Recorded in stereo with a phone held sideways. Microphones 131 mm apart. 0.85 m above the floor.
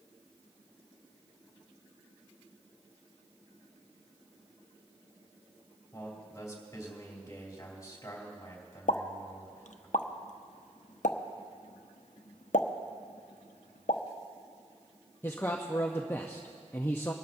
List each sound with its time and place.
5.9 s a man speaking: 25° left (ahead or behind), 3.5 m
8.9 s a pop: 80° left, 0.7 m
15.2 s a man speaking: 20° left (ahead or behind), 0.7 m